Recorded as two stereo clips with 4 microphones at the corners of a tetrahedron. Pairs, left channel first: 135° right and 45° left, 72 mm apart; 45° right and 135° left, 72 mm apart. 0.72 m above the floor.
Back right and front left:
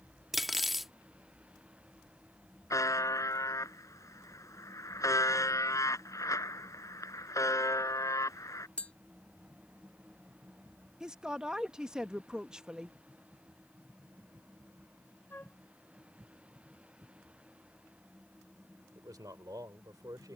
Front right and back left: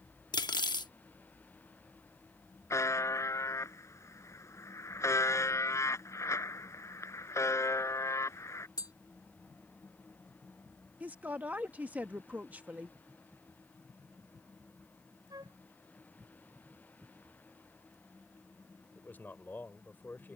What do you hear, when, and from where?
0.3 s cutlery clinking: 45° right
2.7 s a buzzer: 95° right
8.8 s tapping: 65° right
11.0 s a woman speaking: 110° left
15.3 s a flute: 165° left
18.9 s a man speaking: 15° left